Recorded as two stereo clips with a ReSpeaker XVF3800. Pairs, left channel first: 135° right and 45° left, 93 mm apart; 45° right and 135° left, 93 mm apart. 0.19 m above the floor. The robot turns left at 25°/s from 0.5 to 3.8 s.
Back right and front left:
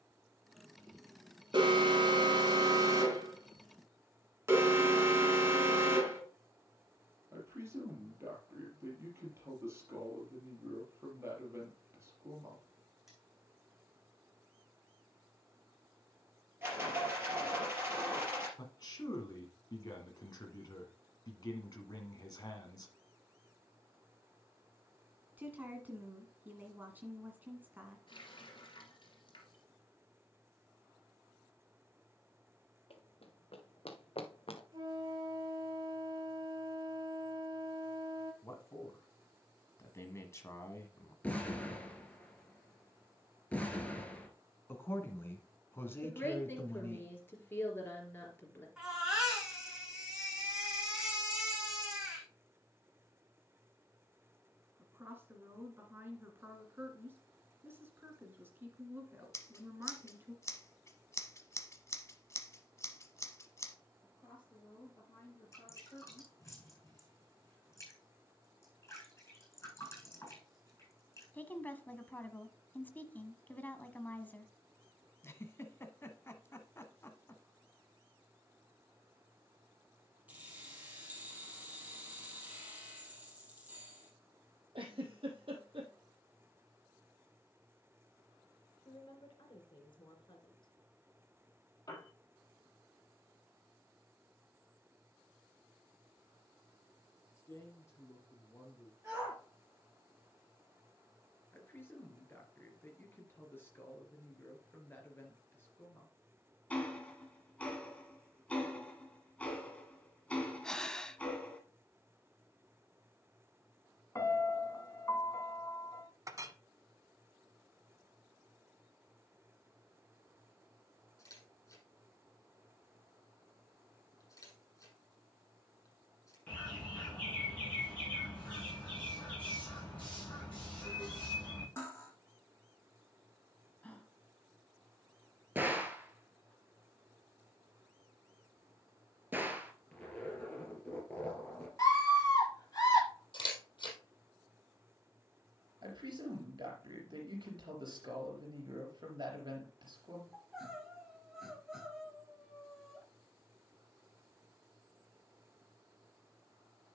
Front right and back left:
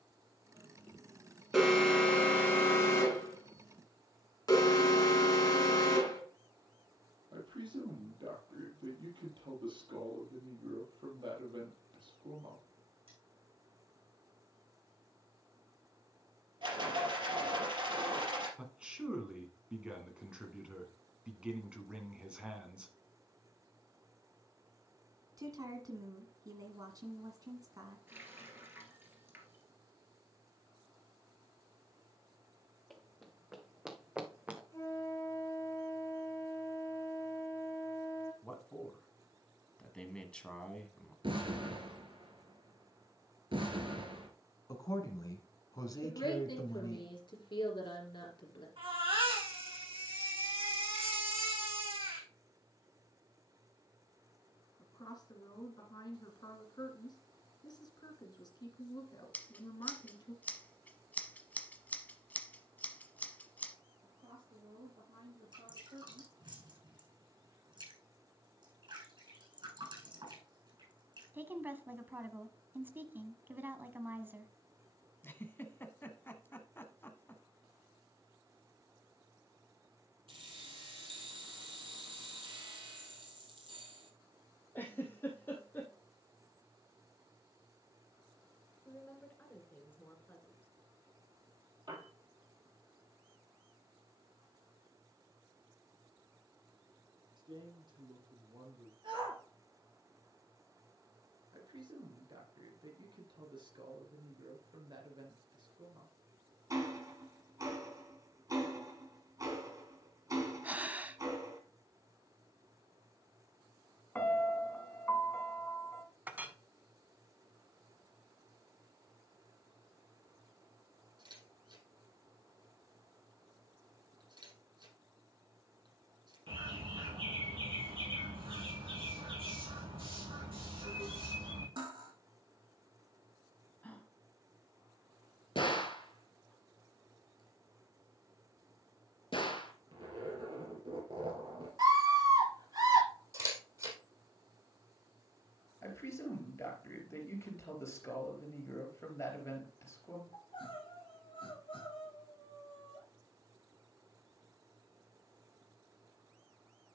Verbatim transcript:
I presume, Doctor, that you can tell the skull of the Negro from that of an Esquimau. But surely, began the contributor, beginning to wring his hands. Too tired to move, he lay watching the western sky. What for? That they may try. Accordingly, Jose the carried the money. The great thing for me is to feel that I'm not to blame. Across the road, behind her parlor curtains, Missus Perkins was keeping lookout and remarking to... Across the road, behind her parlor curtains... Take in breath like a prodigal. In speaking, give it out like a miser. He remembered other things more pleasant. Staying to look in wonder. I presume, Doctor, that you can tell the skull of the Negro from that of an Esquimau. I presume, Doctor, that you can tell the skull of the Negro from that of an Esquimau.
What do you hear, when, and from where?
1.5 s an alarm: 45° left, 3.5 m; by 6.2 s 10° right, 3.5 m
7.3 s a man speaking: 105° left, 4.5 m
13.1 s cutlery clinking: 130° left, 6.5 m
16.6 s a rattle: 110° left, 4.5 m
18.6 s a man speaking: 150° right, 2.0 m
25.4 s a woman speaking: 110° left, 2 m
28.1 s a running tap: 165° right, 2.5 m
32.9 s running footsteps: 135° right, 2.5 m; by 34.6 s 155° right, 1.6 m
34.7 s a flute: 10° left, 2 m
38.4 s a man speaking: 115° right, 1.7 m
41.2 s an explosion: 150° left, 2.5 m
44.7 s a man speaking: 75° right, 1.9 m
46.0 s a woman speaking: 70° right, 3.5 m
48.8 s a baby crying: 130° left, 6 m
54.8 s a woman speaking: 20° right, 2.5 m
59.3 s scissors: 105° right, 1.0 m
64.0 s a woman speaking: 155° left, 5.5 m
65.5 s dripping: 165° left, 7 m
71.3 s a woman speaking: 175° left, 1.0 m
75.2 s a giggle: 95° right, 1.0 m
80.3 s keys jangling: 115° left, 4 m
84.8 s a giggle: 20° left, 2.5 m
88.8 s a woman speaking: 110° right, 3 m
91.9 s a piano: 175° left, 4.5 m
97.4 s a man speaking: 165° left, 3 m
99.0 s a shout: 110° left, 5.5 m
101.5 s a man speaking: 160° left, 3.5 m
106.7 s ticking: 155° left, 1.9 m
110.6 s breathing: 160° left, 0.7 m
114.2 s a piano: 100° right, 1.8 m
116.3 s a clink: 75° left, 0.7 m
121.2 s a camera shutter: 170° left, 6 m
126.5 s a bird: 150° left, 6 m
131.8 s cutlery clinking: 160° left, 6 m
133.8 s a gasp: 90° right, 1.4 m
135.6 s a gunshot: 25° right, 1.3 m
139.9 s a zipper: 150° left, 4 m
141.8 s a scream: 170° left, 4.5 m
143.3 s a camera shutter: 170° right, 3.5 m
145.8 s a man speaking: 10° left, 4.5 m
150.3 s crying: 40° right, 2 m